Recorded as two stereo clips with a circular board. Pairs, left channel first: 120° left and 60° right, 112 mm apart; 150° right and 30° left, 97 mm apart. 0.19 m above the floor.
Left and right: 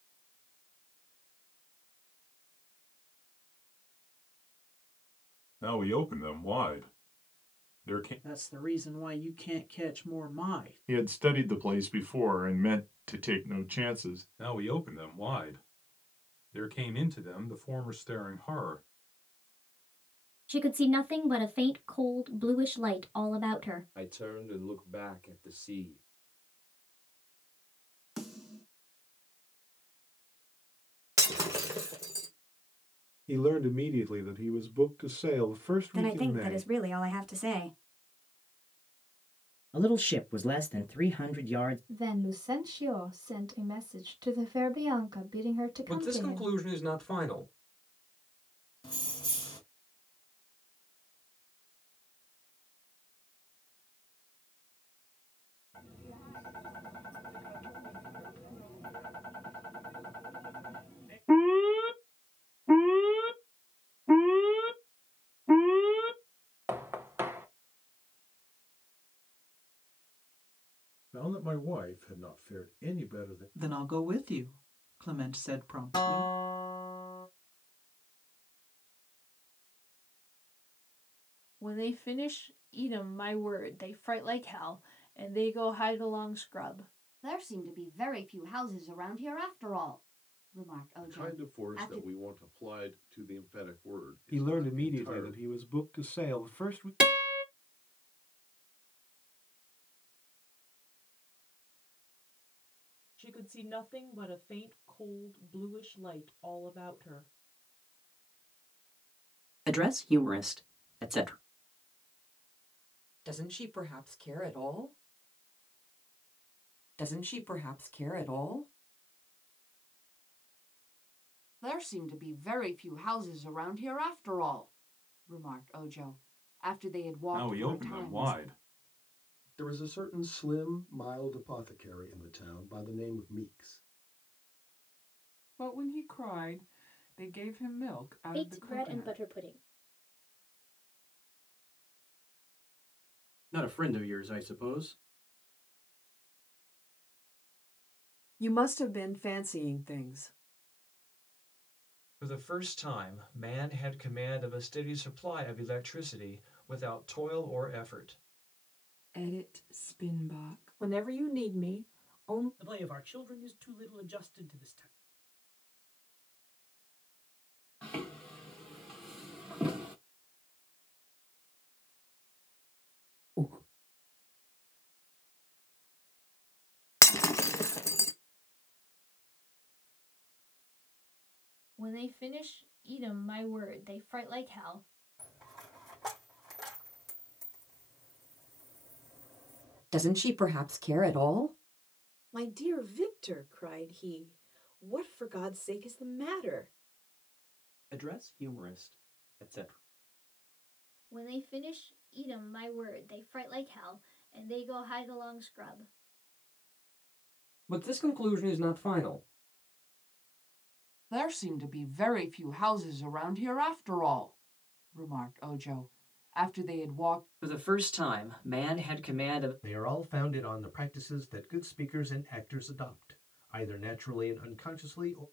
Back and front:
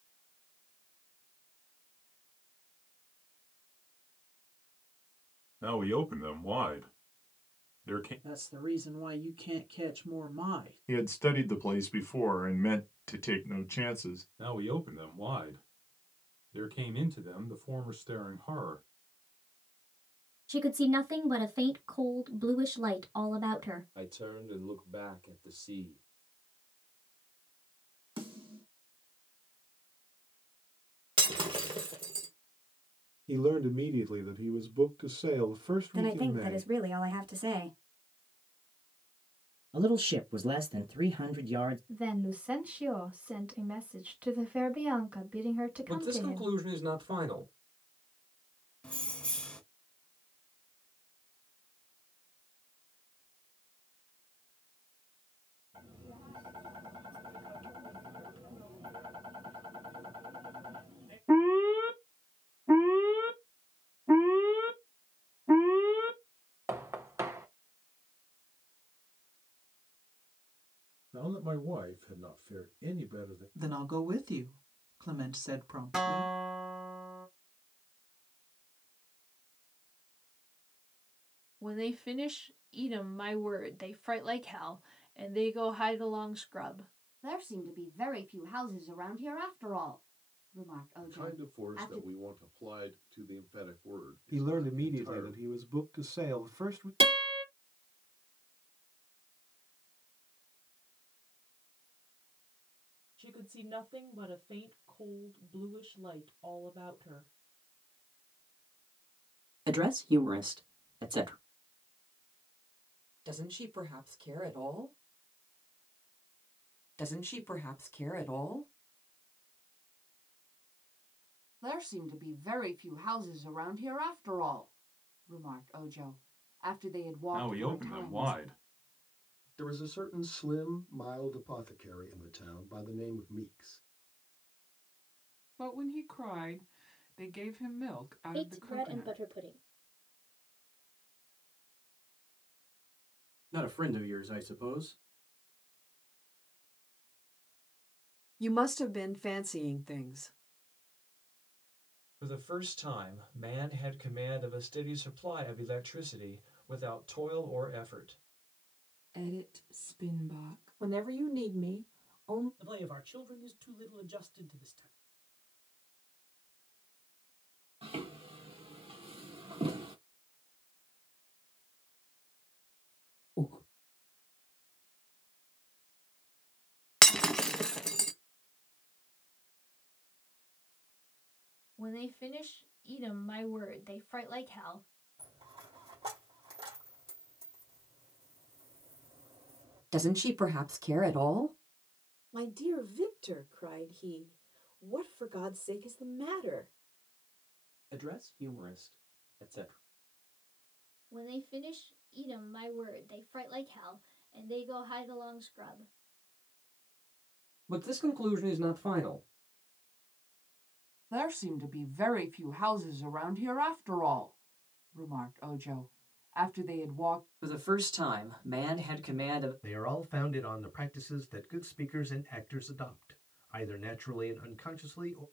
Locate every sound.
5.6 s a man speaking: 75° left, 1.6 m
8.2 s a woman speaking: 40° left, 3 m
10.9 s a man speaking: 120° right, 1.2 m
14.4 s a man speaking: 30° left, 3.5 m
20.5 s a woman speaking: 5° left, 1.7 m
23.9 s a man speaking: 15° left, 3 m
28.2 s a snare drum: 25° left, 1.7 m
31.2 s breaking glass: 5° left, 2 m
33.3 s a man speaking: 10° left, 3 m
35.9 s a woman speaking: 25° left, 2 m
39.7 s a man speaking: 45° left, 3 m
41.9 s a woman speaking: 40° right, 1.8 m
45.9 s a man speaking: 35° left, 3 m
48.8 s keys jangling: 140° left, 1.2 m
55.7 s tapping: 45° left, 3 m
61.3 s an alarm: 5° left, 1.5 m
66.7 s knocking: 5° right, 0.9 m
71.1 s a man speaking: 50° left, 2.5 m
73.5 s a woman speaking: 10° left, 2 m
75.9 s a guitar: 110° left, 1.1 m
81.6 s a woman speaking: 105° left, 1.0 m
87.2 s a woman speaking: 15° left, 1.2 m
91.0 s a man speaking: 20° left, 2.5 m
94.3 s a man speaking: 55° left, 1.3 m
97.0 s a guitar: 20° left, 3.5 m
103.2 s a woman speaking: 45° left, 3.5 m
109.7 s a woman speaking: 25° left, 1.9 m
113.2 s a woman speaking: 35° left, 2.5 m
117.0 s a woman speaking: 175° left, 1.3 m
121.6 s a woman speaking: 35° left, 1.6 m
127.3 s a man speaking: 35° right, 1.2 m
129.6 s a man speaking: 170° left, 1.6 m
135.6 s a woman speaking: 115° left, 1.3 m
138.3 s a woman speaking: 35° left, 4 m
143.5 s a man speaking: 15° left, 2.5 m
148.4 s a woman speaking: 135° left, 1.0 m
152.2 s a man speaking: 35° left, 3 m
159.1 s a woman speaking: 50° left, 3 m
160.8 s a woman speaking: 25° left, 3 m
162.6 s a man speaking: 15° left, 3.5 m
167.8 s footsteps: 40° left, 3 m; by 169.9 s 20° left, 3 m
173.4 s breathing: 135° right, 0.6 m
177.0 s breaking glass: 135° left, 0.6 m
181.8 s a woman speaking: 110° right, 1.6 m
185.2 s a dropped coin: 30° left, 4 m
189.9 s a woman speaking: 10° right, 1.5 m
192.3 s a woman speaking: 25° left, 3.5 m
197.9 s a woman speaking: 15° left, 3 m
201.1 s a woman speaking: 15° left, 2.5 m
207.7 s a man speaking: 60° left, 1.4 m
211.1 s a woman speaking: 30° left, 1.2 m
217.4 s a man speaking: 15° left, 2.5 m
219.6 s a man speaking: 165° left, 1.9 m